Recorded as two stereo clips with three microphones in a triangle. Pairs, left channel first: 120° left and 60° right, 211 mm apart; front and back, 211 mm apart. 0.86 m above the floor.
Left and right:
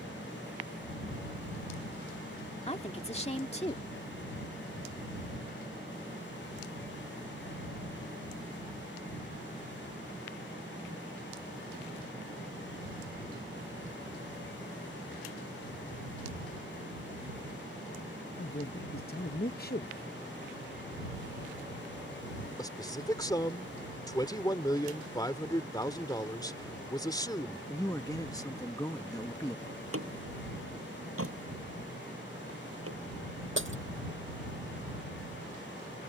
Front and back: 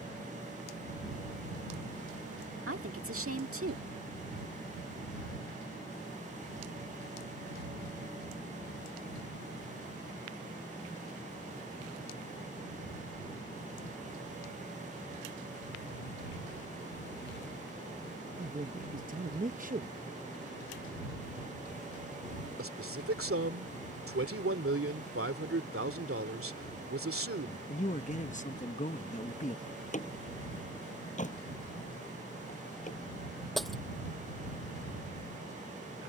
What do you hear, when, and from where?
2.7 s a woman speaking: straight behind
18.4 s a man speaking: 140° left
22.6 s a man speaking: 165° right
27.7 s a man speaking: 50° left
29.7 s a door slam: 55° right
33.6 s breaking glass: 90° right